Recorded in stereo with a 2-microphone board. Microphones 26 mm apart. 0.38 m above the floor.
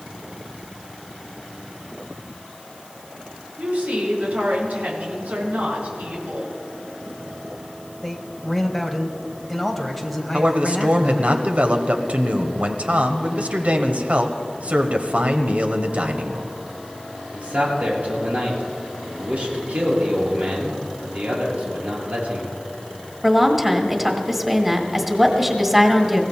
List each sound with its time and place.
3.6 s a woman speaking: 70° right (ahead or behind), 6 m
8.0 s a man speaking: centre (ahead or behind), 2 m
10.3 s a man speaking: 60° right (ahead or behind), 1.4 m
17.3 s a man speaking: 60° right (ahead or behind), 6.5 m
23.2 s a woman speaking: 10° right (ahead or behind), 2.5 m